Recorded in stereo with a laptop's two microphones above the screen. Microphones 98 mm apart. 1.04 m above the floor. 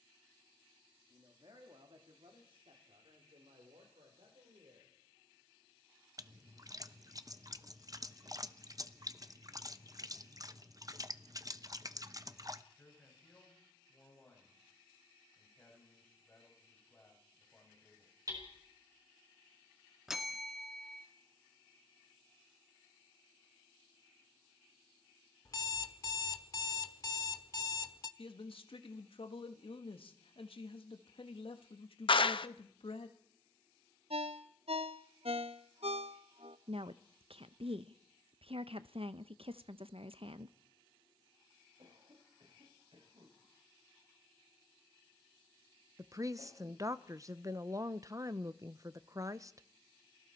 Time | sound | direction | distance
1.1 | a man speaking | 40° right (ahead or behind) | 1.9 m
6.2 | a splash | 35° right (ahead or behind) | 0.8 m
12.8 | a man speaking | 15° left (ahead or behind) | 6.5 m
18.3 | hammering | 35° right (ahead or behind) | 4 m
20.1 | a bell | 5° right (ahead or behind) | 2.5 m
25.4 | an alarm clock | 35° left (ahead or behind) | 1.1 m
28.2 | a man speaking | 65° left (ahead or behind) | 1.8 m
32.1 | a clap | 60° left (ahead or behind) | 0.8 m
34.1 | a ringtone | 80° right | 0.7 m
36.7 | a woman speaking | 70° right (ahead or behind) | 0.6 m
41.8 | a cough | 70° right (ahead or behind) | 7 m
46.0 | a woman speaking | 35° right (ahead or behind) | 0.7 m